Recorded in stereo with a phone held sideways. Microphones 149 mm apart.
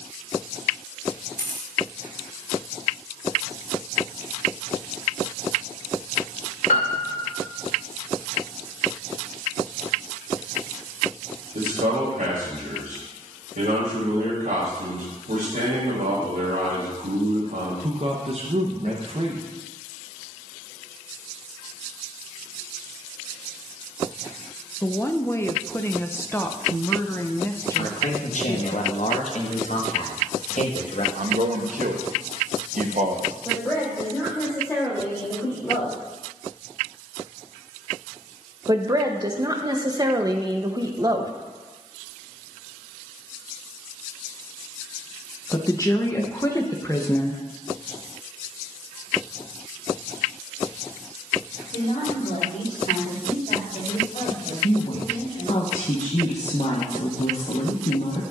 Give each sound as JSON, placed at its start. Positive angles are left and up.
{"t": 1.4, "sound": "a camera shutter", "side_deg": 20, "distance_m": 2.5}
{"t": 6.7, "sound": "a piano", "side_deg": 75, "distance_m": 1.9}
{"t": 11.6, "sound": "a man speaking", "side_deg": -75, "distance_m": 4.5}
{"t": 17.8, "sound": "a woman speaking", "side_deg": -45, "distance_m": 1.0}
{"t": 24.8, "sound": "a woman speaking", "side_deg": 15, "distance_m": 0.6}
{"t": 27.8, "sound": "a man speaking", "side_deg": 55, "distance_m": 1.4}
{"t": 31.2, "sound": "a man speaking", "side_deg": -65, "distance_m": 1.1}
{"t": 33.5, "sound": "a woman speaking", "side_deg": 15, "distance_m": 3.0}
{"t": 38.7, "sound": "a woman speaking", "side_deg": -25, "distance_m": 0.9}
{"t": 45.5, "sound": "a woman speaking", "side_deg": 20, "distance_m": 0.9}
{"t": 51.7, "sound": "a woman speaking", "side_deg": 60, "distance_m": 3.5}
{"t": 54.6, "sound": "a woman speaking", "side_deg": 50, "distance_m": 1.2}